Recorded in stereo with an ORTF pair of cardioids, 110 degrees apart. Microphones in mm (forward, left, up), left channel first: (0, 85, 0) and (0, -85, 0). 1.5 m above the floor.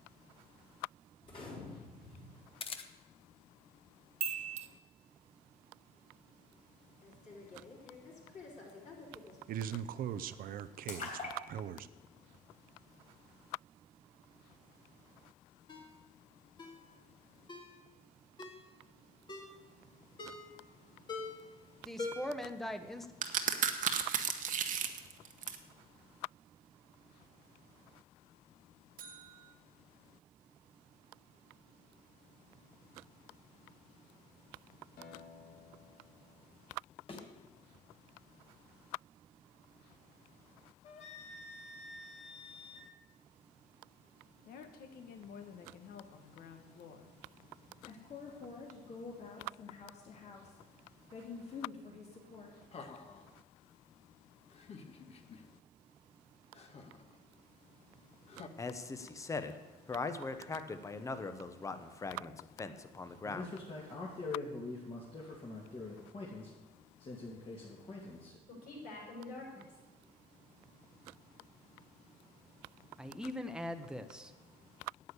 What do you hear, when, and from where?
1.2 s a gunshot: 35° left, 4.5 m
2.6 s a camera shutter: 35° left, 1.0 m
4.2 s a chime: 45° right, 0.9 m
7.0 s a woman speaking: 50° left, 4.5 m
9.5 s a man speaking: 65° right, 0.7 m
10.9 s a splash: 60° left, 3.5 m
15.7 s a ringtone: 30° left, 2.0 m
21.9 s a woman speaking: straight ahead, 1.1 m
23.2 s a crack: 55° right, 1.1 m
29.0 s a buzzer: 65° right, 1.2 m
35.0 s a guitar: 65° left, 2.5 m
37.1 s a thud: 40° left, 3 m
40.8 s a flute: 45° left, 1.5 m
44.5 s a woman speaking: 65° left, 1.7 m
47.9 s a woman speaking: 45° left, 2.5 m
52.7 s laughter: 40° left, 1.8 m
58.6 s a man speaking: 20° left, 1.0 m
63.2 s a man speaking: 35° left, 2.5 m
68.5 s a woman speaking: 70° left, 5.5 m
73.0 s a man speaking: 5° right, 0.9 m